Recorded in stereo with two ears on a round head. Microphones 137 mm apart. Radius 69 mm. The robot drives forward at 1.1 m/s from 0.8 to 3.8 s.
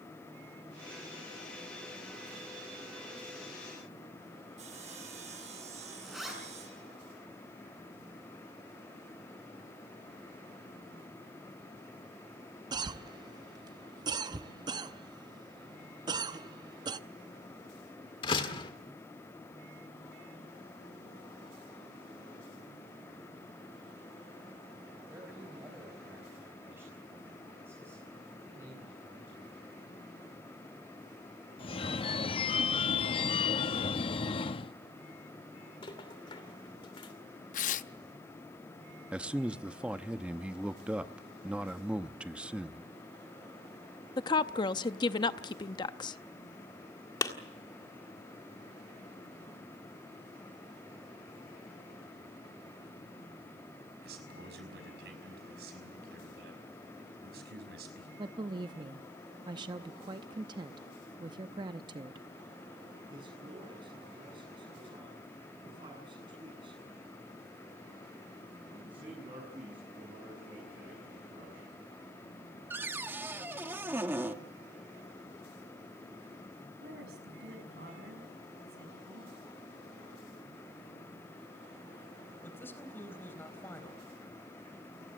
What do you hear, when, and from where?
4.6 s sawing: 45° right (ahead or behind), 8.5 m
6.0 s a zipper: centre (ahead or behind), 7 m
12.7 s a cough: 25° right (ahead or behind), 0.6 m
18.2 s a door slam: 30° left (ahead or behind), 1.5 m
25.1 s a man speaking: 15° right (ahead or behind), 4.5 m
31.6 s a phone ringing: 35° left (ahead or behind), 0.5 m
35.8 s a rattle: 35° left (ahead or behind), 2.5 m
37.5 s tearing paper: 55° left (ahead or behind), 0.6 m
39.1 s a man speaking: 5° right (ahead or behind), 0.7 m
44.2 s a woman speaking: 30° left (ahead or behind), 0.6 m
47.2 s a clap: 25° left (ahead or behind), 1.7 m
54.0 s a man speaking: 75° right (ahead or behind), 5.5 m
58.2 s a woman speaking: 30° right (ahead or behind), 0.6 m
63.1 s a man speaking: 30° right (ahead or behind), 8.5 m
68.7 s a man speaking: 35° right (ahead or behind), 6.5 m
72.7 s a cupboard door: 15° right (ahead or behind), 1.1 m
76.8 s a woman speaking: 80° right, 5.5 m
82.4 s a man speaking: 15° left (ahead or behind), 3.5 m